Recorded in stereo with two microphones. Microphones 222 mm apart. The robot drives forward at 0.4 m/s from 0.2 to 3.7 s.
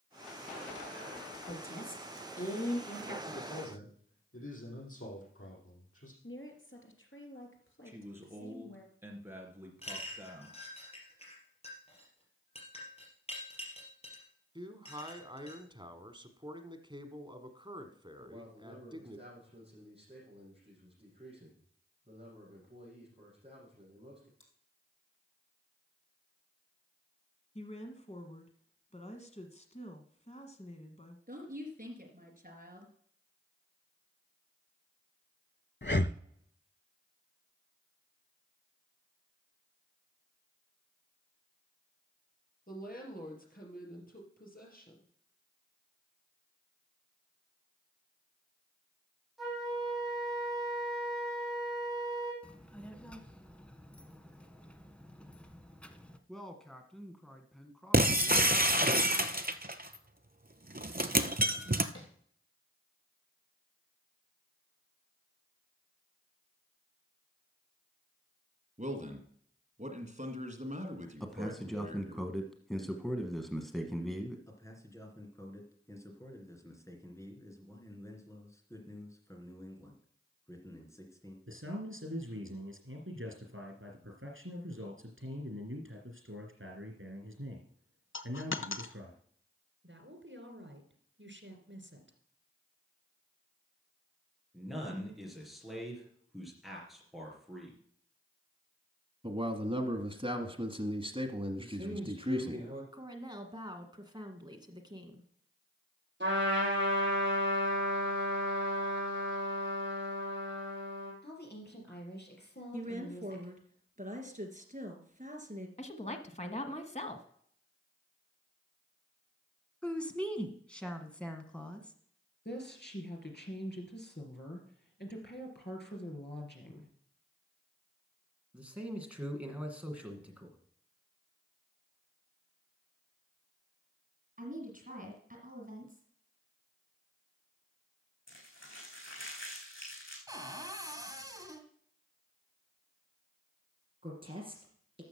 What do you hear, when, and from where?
1.4 s a woman speaking: 45° left (ahead or behind), 3 m; by 3.1 s 40° left (ahead or behind), 3.5 m
3.2 s a man speaking: 75° left (ahead or behind), 5 m
6.2 s a woman speaking: 65° left (ahead or behind), 3 m
7.8 s a man speaking: 10° right (ahead or behind), 2.5 m
9.8 s a clink: 25° left (ahead or behind), 3.5 m
14.6 s a man speaking: 20° right (ahead or behind), 1.2 m
18.2 s a man speaking: 25° right (ahead or behind), 6.5 m
24.4 s chewing: 70° left (ahead or behind), 3 m
27.6 s a woman speaking: 30° left (ahead or behind), 1.2 m
31.3 s a woman speaking: 40° right (ahead or behind), 3 m
35.8 s breathing: 55° left (ahead or behind), 0.6 m
42.7 s a woman speaking: 40° left (ahead or behind), 3.5 m
49.4 s a flute: centre (ahead or behind), 4.5 m
52.4 s a child speaking: 5° left (ahead or behind), 1.0 m
56.3 s a man speaking: centre (ahead or behind), 1.2 m
57.9 s breaking glass: 45° right (ahead or behind), 0.7 m
62.0 s tapping: 85° left, 3.5 m
68.8 s a man speaking: 35° right (ahead or behind), 1.7 m
71.2 s a man speaking: centre (ahead or behind), 1.0 m
74.5 s a man speaking: 15° left (ahead or behind), 3 m
81.5 s a man speaking: 65° right (ahead or behind), 3.5 m
88.1 s a dropped coin: 65° left (ahead or behind), 0.5 m
89.8 s a woman speaking: 60° right (ahead or behind), 2.5 m
94.5 s a man speaking: centre (ahead or behind), 3.5 m
99.2 s a man speaking: 25° right (ahead or behind), 1.1 m
101.5 s a man speaking: 25° right (ahead or behind), 3.5 m
102.9 s a woman speaking: 20° right (ahead or behind), 1.7 m
106.2 s a trumpet: 55° right (ahead or behind), 4 m
111.2 s a woman speaking: 50° left (ahead or behind), 4 m
112.7 s a woman speaking: 35° right (ahead or behind), 2 m
115.8 s a woman speaking: 30° left (ahead or behind), 1.2 m
119.8 s a woman speaking: 5° left (ahead or behind), 1.4 m
122.5 s a woman speaking: 50° left (ahead or behind), 2.5 m
128.5 s a man speaking: 5° right (ahead or behind), 2 m
134.4 s a woman speaking: 40° right (ahead or behind), 2 m
138.3 s crumpling: 65° left (ahead or behind), 4 m
140.3 s a cupboard door: 15° right (ahead or behind), 1.6 m
144.0 s a woman speaking: 25° right (ahead or behind), 2.5 m